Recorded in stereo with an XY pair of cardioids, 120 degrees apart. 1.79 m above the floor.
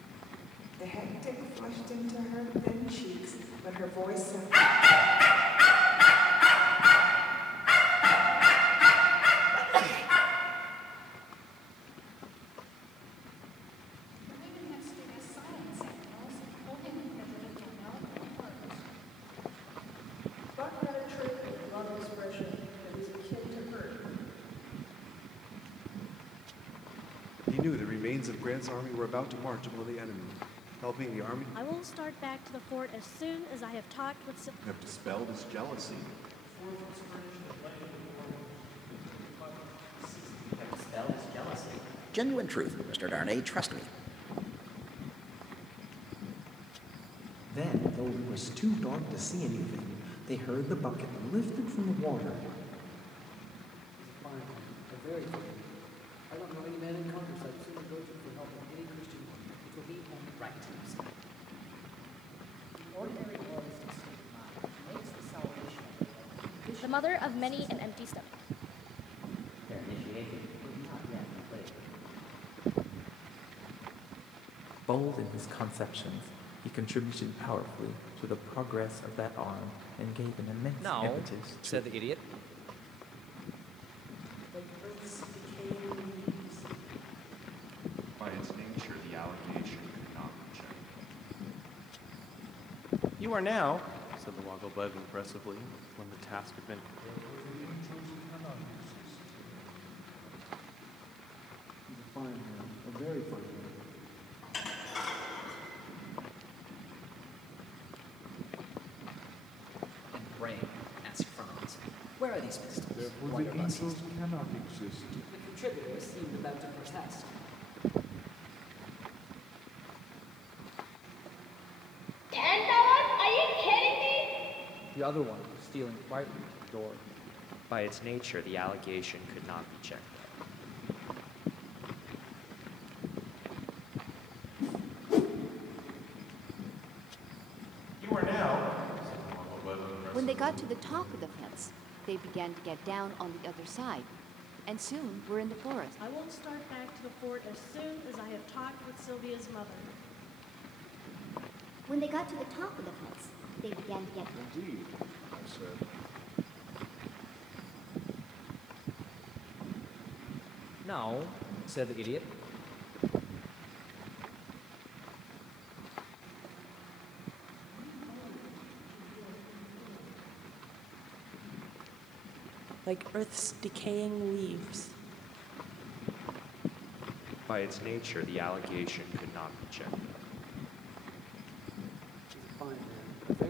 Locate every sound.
0.8 s a woman speaking: 55° left, 7 m
4.5 s a dog barking: 45° left, 5.5 m
9.5 s a sneeze: 70° right, 1.7 m
14.3 s a woman speaking: 40° left, 10 m
20.6 s a woman speaking: 60° left, 8.5 m
27.5 s a man speaking: 25° left, 1.7 m
31.5 s a woman speaking: 45° left, 0.6 m
34.6 s a man speaking: 60° right, 2.5 m
36.4 s a man speaking: 70° left, 10 m
40.5 s a man speaking: 60° left, 9 m
42.1 s a man speaking: straight ahead, 1.2 m
47.5 s a man speaking: 20° left, 3.5 m
54.0 s a man speaking: 50° left, 5 m
59.6 s a man speaking: 30° left, 4 m
62.8 s a man speaking: 15° right, 3 m
66.8 s a woman speaking: 65° left, 0.5 m
69.7 s a man speaking: 45° left, 4 m
74.9 s a man speaking: 65° left, 1.1 m
80.8 s a man speaking: 65° right, 0.7 m
84.5 s a woman speaking: 30° left, 6.5 m
88.2 s a man speaking: 60° right, 3 m
93.2 s a man speaking: 25° left, 1.1 m
97.0 s a man speaking: 35° left, 7.5 m
101.9 s a man speaking: 15° left, 3.5 m
104.4 s dishes clattering: 45° left, 9 m
110.1 s a man speaking: 45° left, 3 m
112.9 s a man speaking: 15° left, 1.9 m
115.3 s a man speaking: 40° left, 5 m
122.3 s a shout: 70° left, 5.5 m
125.0 s a man speaking: 15° left, 1.0 m
127.7 s a man speaking: 65° left, 1.0 m
134.6 s a whoosh: 60° left, 1.1 m
138.0 s a man speaking: 60° left, 10 m
140.1 s a woman speaking: 45° right, 0.7 m
146.0 s a woman speaking: 65° left, 2 m
151.9 s a woman speaking: 10° right, 1.5 m
154.3 s a man speaking: 15° right, 2 m
160.8 s a man speaking: 15° left, 0.9 m
167.7 s a woman speaking: 55° left, 8.5 m
172.9 s a woman speaking: 45° right, 0.8 m
177.5 s a man speaking: 60° left, 1.3 m
182.3 s a man speaking: 55° right, 2.5 m